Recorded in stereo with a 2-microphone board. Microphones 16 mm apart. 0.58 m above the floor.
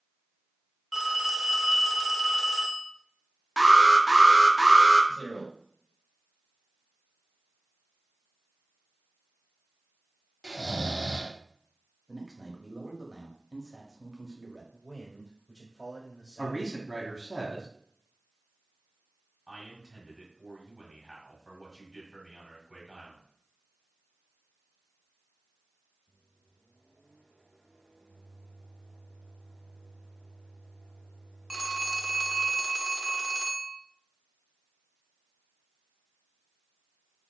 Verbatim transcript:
The next night, we lowered the lamp and sat smoking cigarettes. Wind, which had fallen in the south. A recent writer says, I intended it for you anyhow, for what you did for me on Earthquake Island.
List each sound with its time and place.
0.9 s a phone ringing: centre (ahead or behind), 1.1 m
3.6 s an alarm: 10° left (ahead or behind), 0.7 m
5.1 s a man speaking: 40° left (ahead or behind), 1.9 m
10.4 s snoring: 35° right (ahead or behind), 0.8 m
12.1 s a man speaking: 20° right (ahead or behind), 0.9 m
14.7 s a man speaking: 25° left (ahead or behind), 2.5 m
16.4 s a man speaking: 30° right (ahead or behind), 1.0 m
19.5 s a man speaking: 5° right (ahead or behind), 1.7 m
26.1 s a microwave: 25° left (ahead or behind), 1.7 m
31.5 s a phone ringing: 20° right (ahead or behind), 0.6 m